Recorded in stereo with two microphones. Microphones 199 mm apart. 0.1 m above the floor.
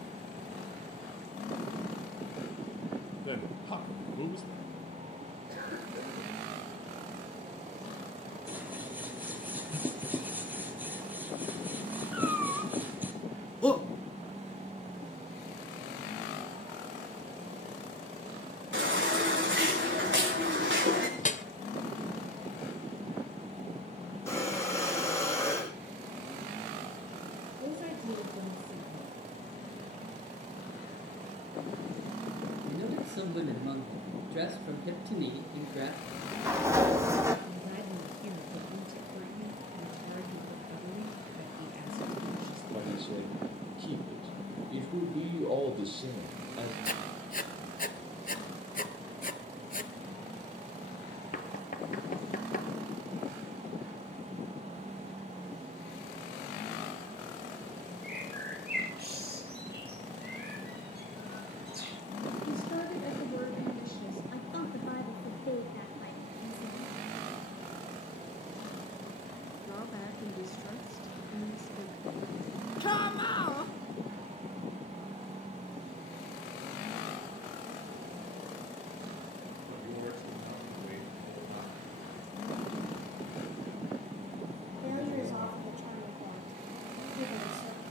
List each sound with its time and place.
3.2 s a man speaking: 25° left (ahead or behind), 2 m
5.5 s a cough: 50° right (ahead or behind), 5.5 m
8.5 s scissors: 10° right (ahead or behind), 2 m
12.1 s a cat meowing: 5° right (ahead or behind), 3 m
13.6 s a shout: 5° left (ahead or behind), 1.1 m
18.7 s a baby crying: 70° right (ahead or behind), 6.5 m
21.2 s dripping: 40° left (ahead or behind), 0.6 m
24.3 s breathing: 15° left (ahead or behind), 4 m
27.6 s a woman speaking: 45° right (ahead or behind), 2.5 m
32.7 s a man speaking: 60° right (ahead or behind), 4.5 m
36.0 s a sliding door: 15° right (ahead or behind), 1.9 m
37.5 s a woman speaking: 50° right (ahead or behind), 2.0 m
42.7 s a man speaking: 25° right (ahead or behind), 4 m
46.9 s writing: 45° left (ahead or behind), 1.2 m
51.3 s knocking: 40° left (ahead or behind), 1.5 m
58.0 s a bird: 55° right (ahead or behind), 3.5 m
62.5 s a woman speaking: 50° left (ahead or behind), 5 m
64.3 s a woman speaking: 65° left (ahead or behind), 2.5 m
69.7 s a woman speaking: 15° left (ahead or behind), 1.6 m
72.8 s a shout: 25° left (ahead or behind), 1.2 m
79.7 s a man speaking: 50° right (ahead or behind), 6.5 m
84.8 s a woman speaking: 35° right (ahead or behind), 4.5 m